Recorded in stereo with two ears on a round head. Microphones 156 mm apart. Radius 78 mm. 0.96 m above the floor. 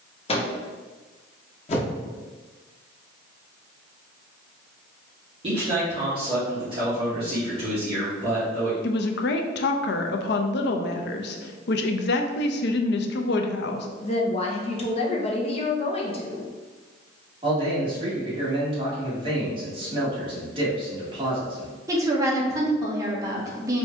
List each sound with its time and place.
0.3 s a microwave: 35° left (ahead or behind), 0.9 m
1.7 s a whoosh: 40° left (ahead or behind), 1.0 m
5.4 s a man speaking: 30° right (ahead or behind), 1.5 m
8.8 s a woman speaking: 65° left (ahead or behind), 0.5 m
14.0 s a woman speaking: 35° left (ahead or behind), 0.8 m
17.4 s a man speaking: 30° right (ahead or behind), 1.8 m
21.9 s a woman speaking: 20° right (ahead or behind), 1.0 m